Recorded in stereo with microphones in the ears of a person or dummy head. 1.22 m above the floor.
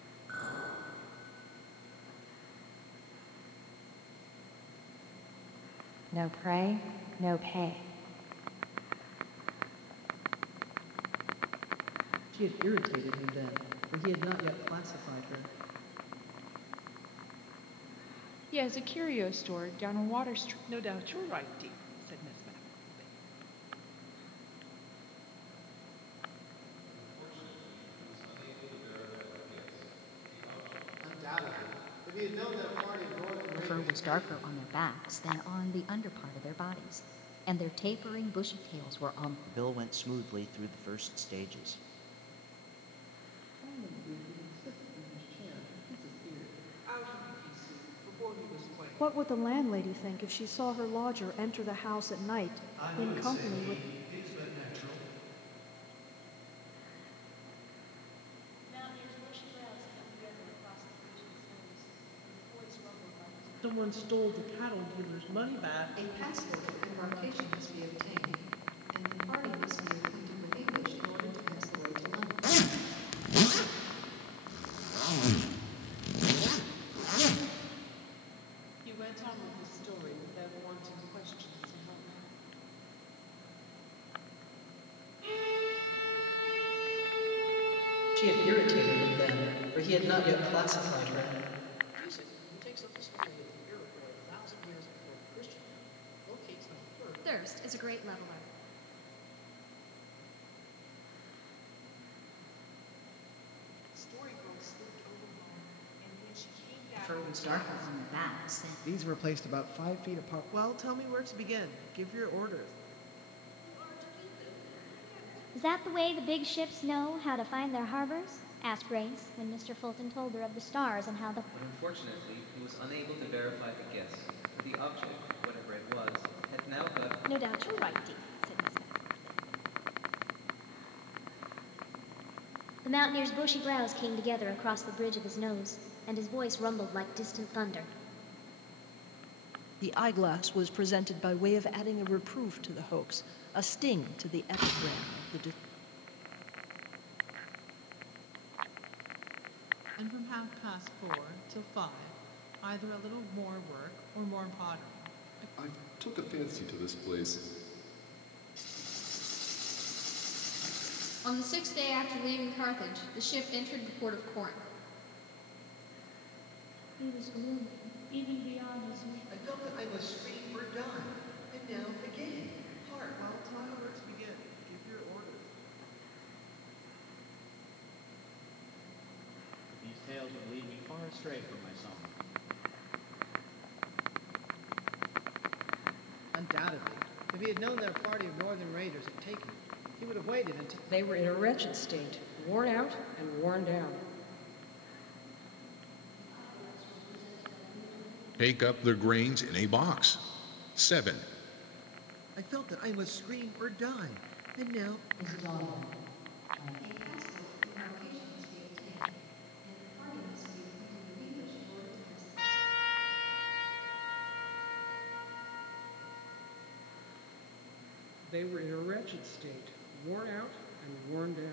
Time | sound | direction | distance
0.3 | a clink | 85° right | 9 m
6.1 | a woman speaking | 15° right (ahead or behind) | 0.9 m
12.3 | a man speaking | 65° right (ahead or behind) | 0.9 m
18.5 | a woman speaking | 10° left (ahead or behind) | 0.7 m
20.7 | a woman speaking | 10° right (ahead or behind) | 1.0 m
26.9 | a man speaking | 70° right (ahead or behind) | 8.5 m
31.0 | a man speaking | 20° right (ahead or behind) | 4 m
33.6 | a woman speaking | 25° left (ahead or behind) | 0.7 m
39.5 | a man speaking | 45° right (ahead or behind) | 0.5 m
43.6 | a woman speaking | 10° right (ahead or behind) | 2.5 m
46.9 | a woman speaking | 35° right (ahead or behind) | 3.5 m
49.0 | a woman speaking | 15° left (ahead or behind) | 0.6 m
52.8 | a man speaking | 85° right | 6.5 m
58.6 | a woman speaking | 10° left (ahead or behind) | 8 m
63.6 | a woman speaking | 75° right (ahead or behind) | 1.4 m
66.0 | a woman speaking | 85° right | 4 m
72.4 | a zipper | 70° left (ahead or behind) | 1.1 m
78.8 | a woman speaking | 60° left (ahead or behind) | 3.5 m
85.2 | a violin | 45° right (ahead or behind) | 4 m
88.2 | a man speaking | 75° left (ahead or behind) | 6 m
92.0 | a man speaking | 65° left (ahead or behind) | 3.5 m
97.2 | a woman speaking | 80° right | 1.4 m
103.9 | a woman speaking | 70° left (ahead or behind) | 3.5 m
107.0 | a woman speaking | 70° right (ahead or behind) | 2 m
108.8 | a man speaking | 40° left (ahead or behind) | 0.7 m
110.5 | a woman speaking | 80° right | 0.7 m
113.6 | a woman speaking | 75° left (ahead or behind) | 6.5 m
115.5 | a woman speaking | centre (ahead or behind) | 0.5 m
121.5 | a man speaking | 75° right (ahead or behind) | 2.5 m
127.3 | a woman speaking | 35° left (ahead or behind) | 1.5 m
132.8 | a woman speaking | 15° left (ahead or behind) | 1.4 m
139.8 | a woman speaking | 70° left (ahead or behind) | 0.6 m
144.5 | a door slam | 35° right (ahead or behind) | 1.7 m
150.0 | a woman speaking | 75° right (ahead or behind) | 0.9 m
155.6 | a man speaking | 70° left (ahead or behind) | 2.5 m
158.6 | writing | 10° left (ahead or behind) | 5 m
161.2 | a woman speaking | 25° left (ahead or behind) | 1.6 m
167.0 | a woman speaking | 80° left | 2.5 m
169.3 | a man speaking | centre (ahead or behind) | 6.5 m
173.2 | a woman speaking | 75° right (ahead or behind) | 1.7 m
179.7 | a man speaking | centre (ahead or behind) | 1.6 m
186.3 | a man speaking | 45° right (ahead or behind) | 0.9 m
190.9 | a woman speaking | 65° left (ahead or behind) | 1.7 m
196.2 | a woman speaking | 20° right (ahead or behind) | 9 m
198.4 | a man speaking | 65° left (ahead or behind) | 0.7 m
202.4 | a man speaking | 65° right (ahead or behind) | 0.5 m
205.2 | a woman speaking | 25° left (ahead or behind) | 9.5 m
206.8 | a woman speaking | 65° right (ahead or behind) | 8 m
212.4 | a trumpet | 60° left (ahead or behind) | 3 m
218.3 | a woman speaking | 60° right (ahead or behind) | 1.0 m